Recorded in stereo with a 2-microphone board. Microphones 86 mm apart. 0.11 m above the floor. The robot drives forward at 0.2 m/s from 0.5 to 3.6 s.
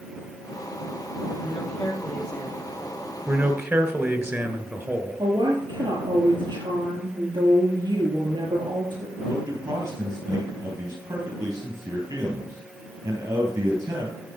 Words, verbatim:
We know carefully examine. We know carefully examine the whole. A wife cannot always charm, and though you will never alter. What do Protestants think of these perfectly sincere feelings, and of the attempt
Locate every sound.
1.4 s a man speaking: 15° left (ahead or behind), 3 m; by 3.1 s 10° left (ahead or behind), 3.5 m
3.3 s a man speaking: 25° right (ahead or behind), 1.6 m
5.2 s a woman speaking: 65° right (ahead or behind), 6.5 m
9.2 s a man speaking: 50° right (ahead or behind), 2.5 m